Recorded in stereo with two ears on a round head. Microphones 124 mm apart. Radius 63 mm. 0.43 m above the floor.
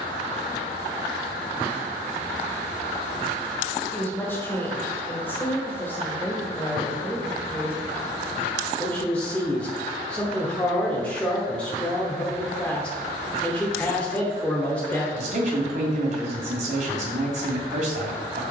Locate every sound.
3.9 s a woman speaking: 15° left (ahead or behind), 1.6 m
8.8 s a man speaking: 10° left (ahead or behind), 1.1 m
15.1 s a man speaking: 55° right (ahead or behind), 2.5 m